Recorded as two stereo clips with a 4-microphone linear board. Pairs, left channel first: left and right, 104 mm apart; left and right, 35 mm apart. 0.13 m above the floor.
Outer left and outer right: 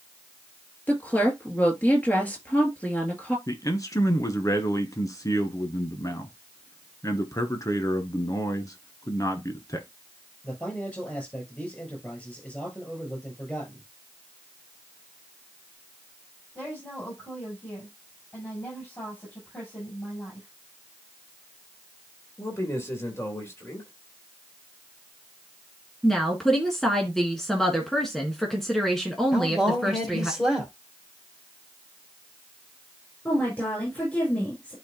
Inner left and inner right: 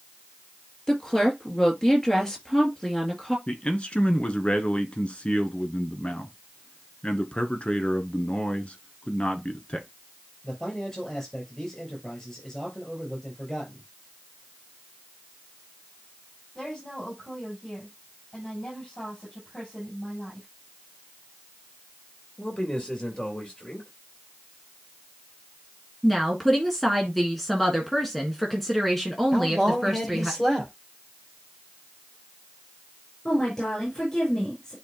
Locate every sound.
0.9 s a woman speaking: 15° left (ahead or behind), 2 m
3.5 s a man speaking: 35° left (ahead or behind), 1.2 m
10.4 s a man speaking: 15° left (ahead or behind), 7 m
16.6 s a woman speaking: 20° left (ahead or behind), 7.5 m
22.4 s a man speaking: 25° left (ahead or behind), 3 m
26.0 s a woman speaking: 5° left (ahead or behind), 1.4 m
29.3 s a woman speaking: centre (ahead or behind), 3 m
33.2 s a woman speaking: 15° left (ahead or behind), 6.5 m